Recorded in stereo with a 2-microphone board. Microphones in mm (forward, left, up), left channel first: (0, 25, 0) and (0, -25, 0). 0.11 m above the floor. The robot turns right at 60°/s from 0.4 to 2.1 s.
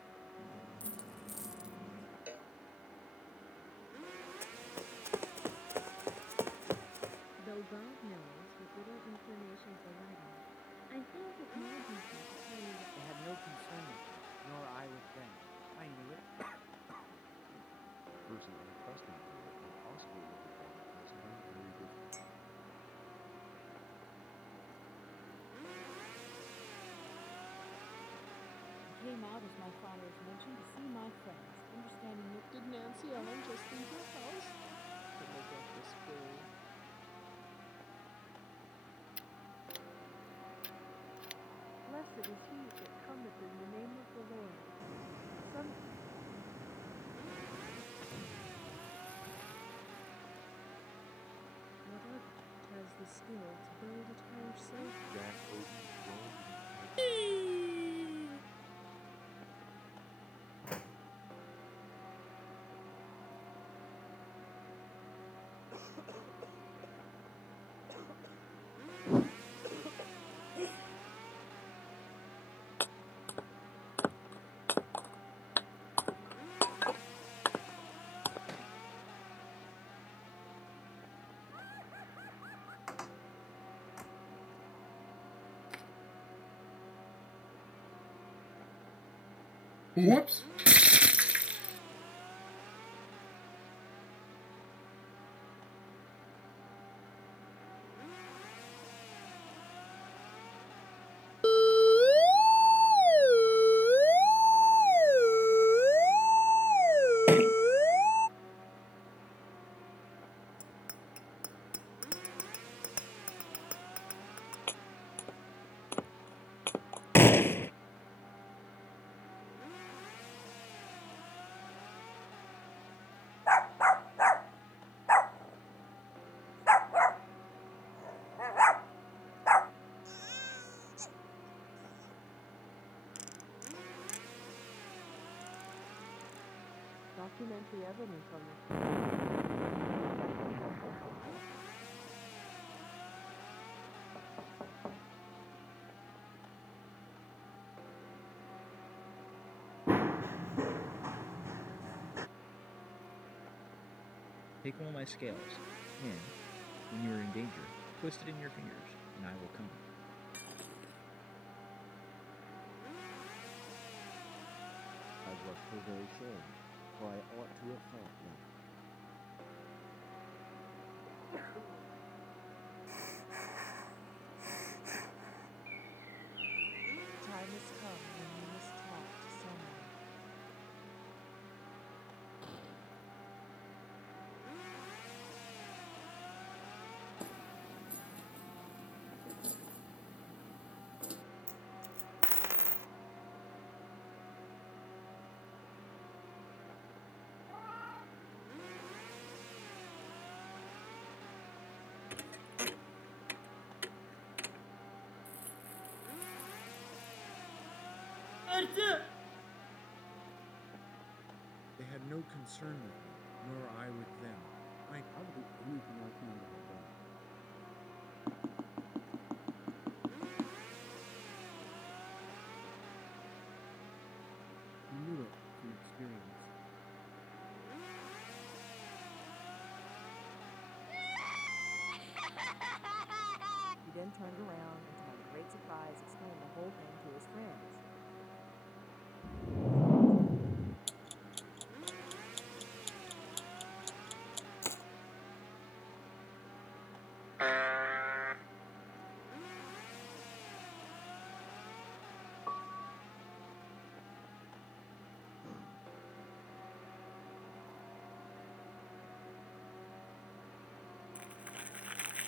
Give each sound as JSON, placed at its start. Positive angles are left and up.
{"t": 0.8, "sound": "a dropped coin", "azimuth_deg": 150}
{"t": 2.3, "sound": "a cowbell", "side_deg": -40}
{"t": 4.4, "sound": "running footsteps", "side_deg": -55}
{"t": 7.4, "sound": "a woman speaking", "side_deg": 30}
{"t": 12.9, "sound": "a man speaking", "side_deg": 10}
{"t": 16.4, "sound": "a cough", "side_deg": 15}
{"t": 18.1, "sound": "a man speaking", "side_deg": -35}
{"t": 22.1, "sound": "a clink", "side_deg": -70}
{"t": 28.9, "sound": "a woman speaking", "side_deg": 40}
{"t": 32.5, "sound": "a woman speaking", "side_deg": 5}
{"t": 39.2, "sound": "scissors", "side_deg": -20}
{"t": 41.9, "sound": "a woman speaking", "side_deg": -30}
{"t": 44.8, "sound": "a hiss", "side_deg": -85}
{"t": 47.9, "sound": "an explosion", "side_deg": 35}
{"t": 51.9, "sound": "a woman speaking", "side_deg": -5}
{"t": 55.1, "sound": "a man speaking", "side_deg": -50}
{"t": 57.0, "sound": "singing", "side_deg": -15}
{"t": 60.6, "sound": "a door slam", "side_deg": 25}
{"t": 65.7, "sound": "a cough", "side_deg": -70}
{"t": 69.1, "sound": "a whoosh", "side_deg": 0}
{"t": 70.5, "sound": "a sneeze", "side_deg": -45}
{"t": 72.8, "sound": "chopping", "side_deg": 45}
{"t": 78.5, "sound": "a thud", "side_deg": 0}
{"t": 81.5, "sound": "laughter", "side_deg": -80}
{"t": 82.9, "sound": "a cupboard door", "side_deg": -5}
{"t": 85.7, "sound": "crushing", "side_deg": -10}
{"t": 90.0, "sound": "breaking glass", "side_deg": -30}
{"t": 101.4, "sound": "a siren", "side_deg": 25}
{"t": 107.3, "sound": "a thud", "side_deg": -45}
{"t": 110.6, "sound": "a bicycle bell", "side_deg": -25}
{"t": 114.7, "sound": "chopping", "side_deg": 50}
{"t": 117.2, "sound": "a gunshot", "side_deg": 55}
{"t": 123.5, "sound": "a dog barking", "side_deg": 65}
{"t": 130.1, "sound": "a baby crying", "side_deg": -80}
{"t": 133.2, "sound": "cutlery clinking", "side_deg": -20}
{"t": 137.2, "sound": "a woman speaking", "side_deg": -20}
{"t": 138.7, "sound": "an explosion", "side_deg": -35}
{"t": 144.2, "sound": "knocking", "side_deg": -25}
{"t": 149.9, "sound": "running footsteps", "side_deg": -45}
{"t": 154.6, "sound": "a man speaking", "side_deg": 25}
{"t": 160.3, "sound": "breaking glass", "side_deg": -35}
{"t": 165.2, "sound": "a man speaking", "side_deg": -25}
{"t": 171.1, "sound": "a sneeze", "side_deg": -80}
{"t": 172.9, "sound": "breathing", "side_deg": -60}
{"t": 175.7, "sound": "a bird", "side_deg": -60}
{"t": 177.2, "sound": "a woman speaking", "side_deg": -75}
{"t": 182.4, "sound": "a gunshot", "side_deg": -25}
{"t": 187.2, "sound": "keys jangling", "side_deg": -25}
{"t": 191.5, "sound": "a dropped coin", "side_deg": -55}
{"t": 197.5, "sound": "a cat meowing", "side_deg": -25}
{"t": 202.1, "sound": "a thud", "side_deg": -45}
{"t": 205.2, "sound": "a rattle", "side_deg": -35}
{"t": 208.5, "sound": "a scream", "side_deg": -25}
{"t": 211.8, "sound": "a man speaking", "side_deg": 5}
{"t": 215.1, "sound": "a man speaking", "side_deg": 70}
{"t": 218.3, "sound": "tapping", "side_deg": -60}
{"t": 224.9, "sound": "a man speaking", "side_deg": -35}
{"t": 230.9, "sound": "crying", "side_deg": -15}
{"t": 233.8, "sound": "a woman speaking", "side_deg": -75}
{"t": 239.2, "sound": "a whoosh", "side_deg": 50}
{"t": 240.9, "sound": "ticking", "side_deg": 5}
{"t": 244.6, "sound": "crushing", "side_deg": 60}
{"t": 247.4, "sound": "a buzzer", "side_deg": -35}
{"t": 252.5, "sound": "a piano", "side_deg": -5}
{"t": 255.4, "sound": "breathing", "side_deg": 10}
{"t": 261.1, "sound": "crumpling", "side_deg": -30}